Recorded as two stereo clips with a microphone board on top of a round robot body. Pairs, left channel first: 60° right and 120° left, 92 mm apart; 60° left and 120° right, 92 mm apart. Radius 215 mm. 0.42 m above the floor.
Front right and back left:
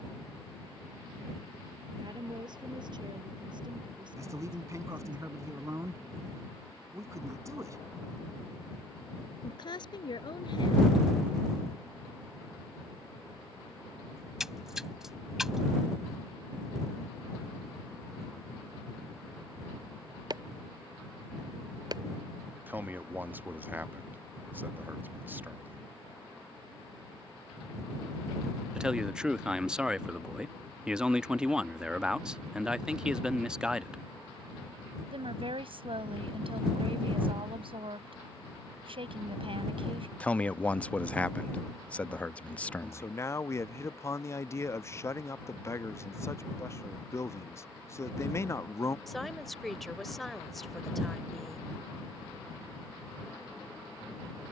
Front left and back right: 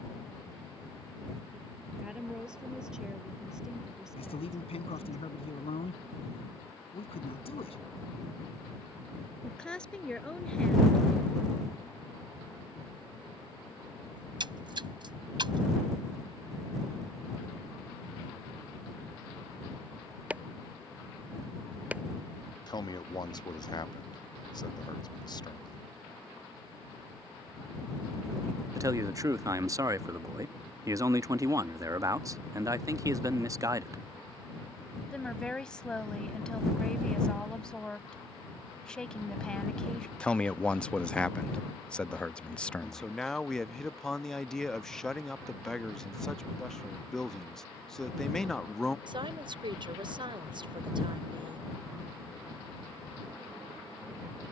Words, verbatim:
Adam rose from his chair with instinctive respect. After leaving Pencroft and Herbert here alone, we could not do it. You're clasping your own hands. Tell me at once what has happened, said the herdsman sternly. To tell you the truth, I am sorry for the boy. He is only twenty-one or thereabouts, and I think he has been misguided. Simmer very slowly until the gravy is all absorbed, shaking the pan occasionally. Tell me at once what has happened, said the herdsman sternly. So now we have hit upon the idea of shutting up the beggars in such questionable buildings, so that they may not roam. Simon Screecher was silenced for the time being.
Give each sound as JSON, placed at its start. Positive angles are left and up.
{"t": 2.0, "sound": "a woman speaking", "azimuth_deg": 160}
{"t": 4.2, "sound": "a man speaking", "azimuth_deg": 60}
{"t": 9.4, "sound": "a woman speaking", "azimuth_deg": -20}
{"t": 14.2, "sound": "a splash", "azimuth_deg": -155}
{"t": 20.3, "sound": "chopping", "azimuth_deg": 165}
{"t": 22.7, "sound": "a man speaking", "azimuth_deg": 55}
{"t": 28.8, "sound": "a man speaking", "azimuth_deg": -160}
{"t": 35.1, "sound": "a woman speaking", "azimuth_deg": 140}
{"t": 40.2, "sound": "a man speaking", "azimuth_deg": -5}
{"t": 42.8, "sound": "a man speaking", "azimuth_deg": -20}
{"t": 49.1, "sound": "a woman speaking", "azimuth_deg": -150}